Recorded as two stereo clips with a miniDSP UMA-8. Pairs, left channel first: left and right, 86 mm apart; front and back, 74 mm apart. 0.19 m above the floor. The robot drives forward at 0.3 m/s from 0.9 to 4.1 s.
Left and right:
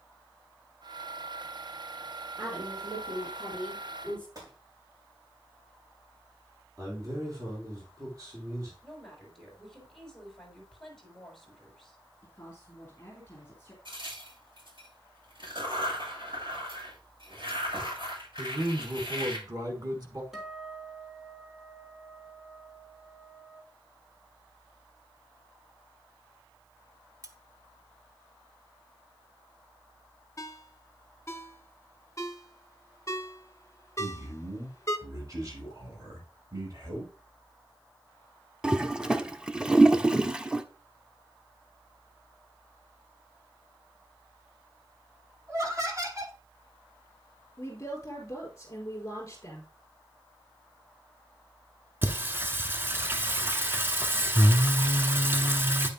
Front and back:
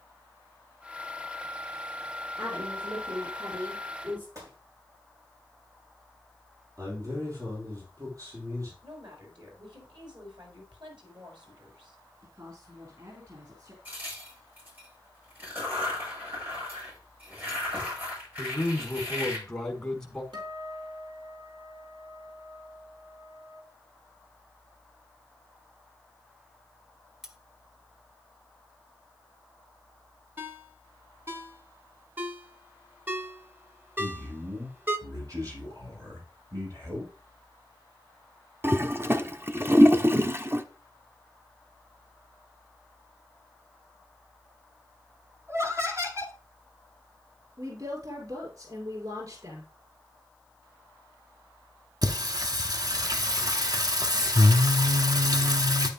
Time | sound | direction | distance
2.4 | a woman speaking | 150° right | 4 m
4.3 | a gunshot | 135° right | 4.5 m
6.8 | a man speaking | 135° right | 5 m
8.8 | a woman speaking | straight behind | 6 m
12.2 | a woman speaking | 150° left | 3 m
13.8 | a crack | 115° right | 8 m
18.4 | a man speaking | 80° right | 1.6 m
20.3 | a guitar | 175° right | 4 m
27.2 | cutlery clinking | 100° right | 0.8 m
30.4 | a ringtone | 130° left | 0.7 m
34.0 | a man speaking | 140° right | 6.5 m
38.6 | a toilet flushing | 160° right | 0.6 m
45.5 | laughter | 135° right | 2.5 m
47.6 | a woman speaking | 150° left | 5 m
52.0 | singing | 150° right | 1.0 m